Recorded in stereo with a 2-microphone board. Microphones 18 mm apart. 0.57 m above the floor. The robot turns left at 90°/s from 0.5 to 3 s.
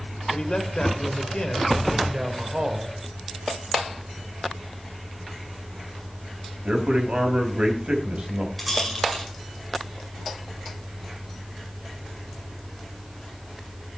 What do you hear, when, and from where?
0.3 s a man speaking: 130° left, 1.9 m; by 3.0 s 90° right, 1.9 m
6.7 s a man speaking: 55° right (ahead or behind), 3 m
8.6 s a rattle: 10° left (ahead or behind), 5.5 m